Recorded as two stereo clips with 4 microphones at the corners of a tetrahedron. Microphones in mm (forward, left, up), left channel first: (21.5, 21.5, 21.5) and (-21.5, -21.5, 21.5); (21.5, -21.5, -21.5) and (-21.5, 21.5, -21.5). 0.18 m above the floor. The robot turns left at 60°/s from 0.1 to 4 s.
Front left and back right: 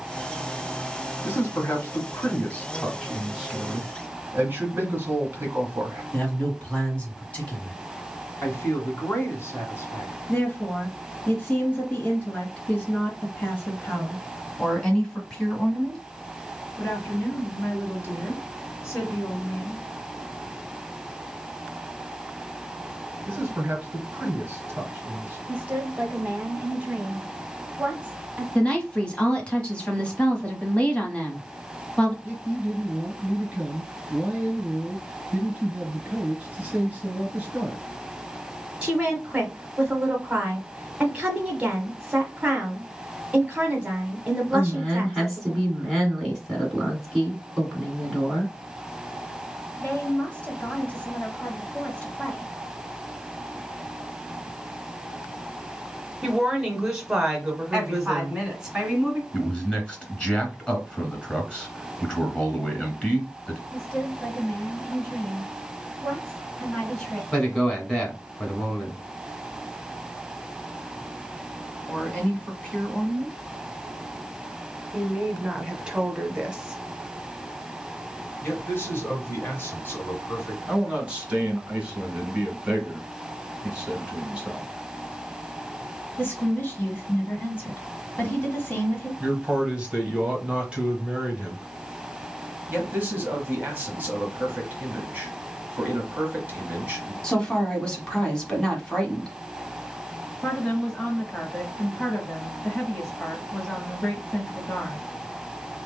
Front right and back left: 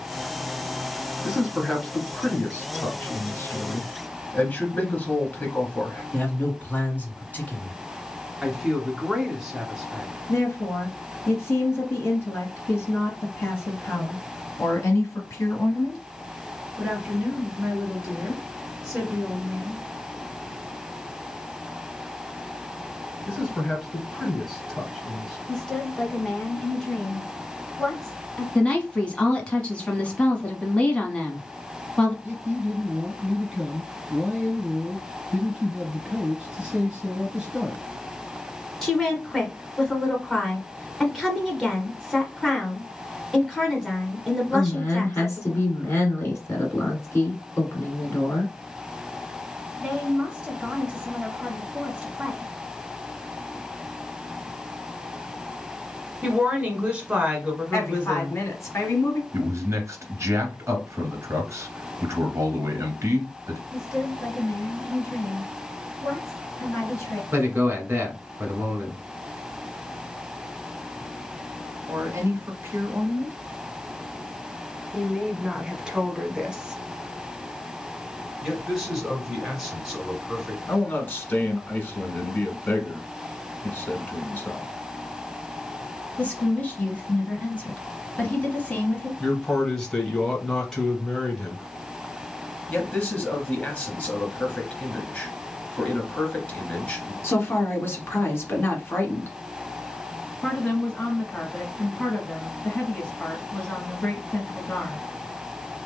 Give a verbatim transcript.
This is perhaps the prettiest touch in the story, and should make us all take off our hats. They have no plans in particular. I feel the greatest satisfaction. Therefore, it seems that the intellect is not a passive power. Or any for pure ornament? Good afternoon, my little dear, said the old man. This is perhaps the prettiest touch in the story. He stood like a man in a dream. Once, the night freeze all it touches from the spells that have been laid on them. While if you didn't want me to come, why in the world didn't you have the courage to say so at the start? She ran quick with a little cry, and coming again sat crowned, incarnadine in the blushing tattoos. A man has to be manly, said Oblonsky, opening the door. They must have gone to some other part of the forest to play. He wore an English flag over her every bosom. five minutes by removing. It was next jacked up from the trucks, which were hauled away empty. That he stood like a man in a dream. Once am I betrayed? Let it go at that for the moment. Or any for pure ornament? We need not have told her this. Yet this is of the essence of a perfect... I will not stay in Iceland and be a beggar, he said to himself. The squeamish youth never answered, but he did the same with him. Your part is that you ought not to have married him. Yet this is of the essence of a perfect image, for in a perfect image... So far I was surprised, but not frightened. Part of them was on the carpet, and part of them, the heaviest part, was on the great sensitive arm.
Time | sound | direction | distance
1.2 | a man speaking | 75° left | 1.6 m
6.1 | a man speaking | 10° right | 1.5 m
8.4 | a man speaking | 55° left | 1.3 m
10.3 | a woman speaking | 20° right | 1.6 m
14.6 | a woman speaking | 40° right | 2 m
16.8 | a woman speaking | 65° left | 2 m
23.3 | a man speaking | 120° right | 1.3 m
25.5 | a woman speaking | 115° right | 1.2 m
28.6 | a woman speaking | 5° right | 1.1 m
32.2 | a man speaking | 165° right | 1.7 m
38.8 | a woman speaking | 110° right | 1.0 m
44.5 | a woman speaking | 50° right | 2 m
49.8 | a woman speaking | 80° left | 1.1 m
56.2 | a woman speaking | 160° left | 1.0 m
57.7 | a woman speaking | 60° right | 1.8 m
59.3 | a man speaking | 115° left | 1.8 m
63.7 | a woman speaking | 35° right | 2 m
67.3 | a man speaking | 115° left | 1.7 m
71.9 | a woman speaking | 110° left | 1.4 m
74.9 | a woman speaking | 175° right | 1.0 m
78.4 | a man speaking | 50° left | 1.7 m
80.7 | a man speaking | 75° right | 1.3 m
86.2 | a woman speaking | 5° left | 1.7 m
89.2 | a man speaking | 110° right | 1.4 m
92.7 | a man speaking | 90° right | 1.6 m
97.2 | a woman speaking | 25° right | 1.4 m
100.4 | a woman speaking | 10° right | 1.0 m